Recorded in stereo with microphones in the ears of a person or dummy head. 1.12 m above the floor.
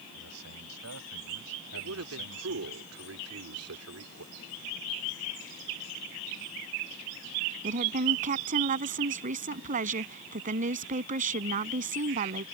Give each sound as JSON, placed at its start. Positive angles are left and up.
{"t": 0.1, "sound": "a man speaking", "side_deg": -85}
{"t": 1.7, "sound": "a man speaking", "side_deg": -85}
{"t": 7.6, "sound": "a woman speaking", "side_deg": -45}